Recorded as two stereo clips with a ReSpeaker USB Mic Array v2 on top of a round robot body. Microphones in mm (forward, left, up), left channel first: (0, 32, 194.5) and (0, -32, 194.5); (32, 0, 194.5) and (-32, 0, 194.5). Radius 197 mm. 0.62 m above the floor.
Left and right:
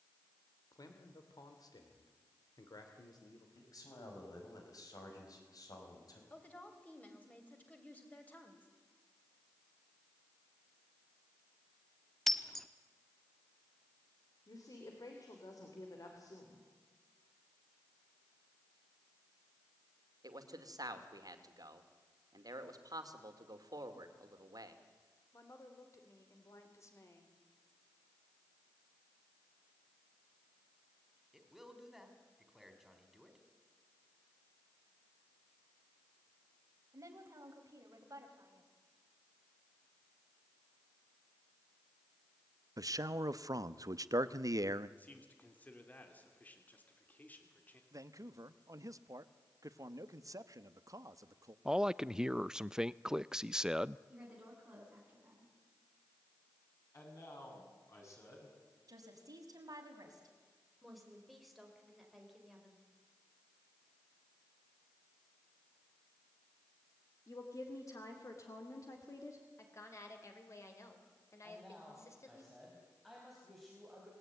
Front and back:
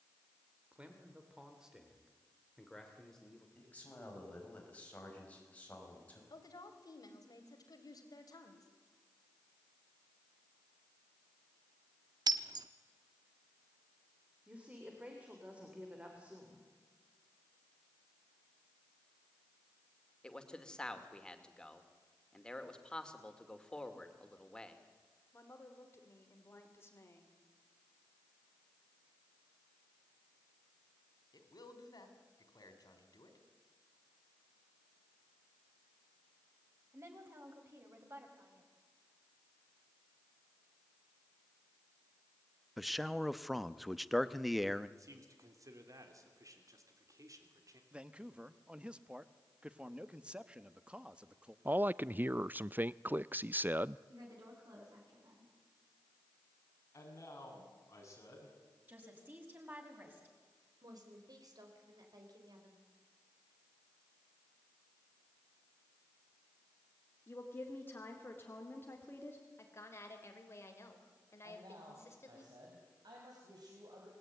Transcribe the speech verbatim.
Plant in the pond stand, and grafting is easy. Dick smiled a little at the sergeant's solemn Oh, tone. that all females made such good use of their tongues. You see, if Rachel doesn't give it up soon. It was to the south we had to go, and there it was possible to go forward a little way. My mother looked at me in blank dismay. It will do that, declared Johnny Dewett. And then we'll tell Uncle Peter where the butterfly is. A shower of frogs which darkened the air seems to consider that a sufficient justification for change. Vancouver, on his part, could form no conception of the cause of the cold. All I can hear are some faint clicks, he said. He heard the door close after them. And now, I said. Joseph seized him by the wrist, moistened with beef stock and let bake in the oven. You will give me time for atonement, I pleaded. I've gone at it every way I know, and I and have now, been consistently... I said, I must wish you a good...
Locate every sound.
0.7 s a man speaking: 110° left, 3 m; by 3.5 s 80° left, 3 m
3.5 s a man speaking: 70° left, 6 m
6.3 s a woman speaking: 25° left, 3.5 m
12.3 s breaking glass: 175° left, 0.8 m
14.5 s a woman speaking: 110° left, 3.5 m
20.2 s a man speaking: 75° right, 2.5 m
25.3 s a woman speaking: 50° left, 3.5 m
31.3 s a man speaking: 5° right, 3.5 m
36.9 s a woman speaking: 130° right, 4 m
42.8 s a man speaking: 90° right, 0.9 m
45.0 s a man speaking: 155° left, 3 m
47.9 s a man speaking: 105° right, 1.2 m
51.6 s a man speaking: 160° right, 0.6 m
54.1 s a woman speaking: 160° right, 9.5 m
56.9 s a man speaking: 45° left, 7 m
58.9 s a woman speaking: 120° right, 5 m
60.8 s a woman speaking: straight behind, 4.5 m
67.3 s a woman speaking: 60° left, 3 m
69.6 s a woman speaking: 50° left, 4 m
71.4 s a man speaking: straight behind, 4.5 m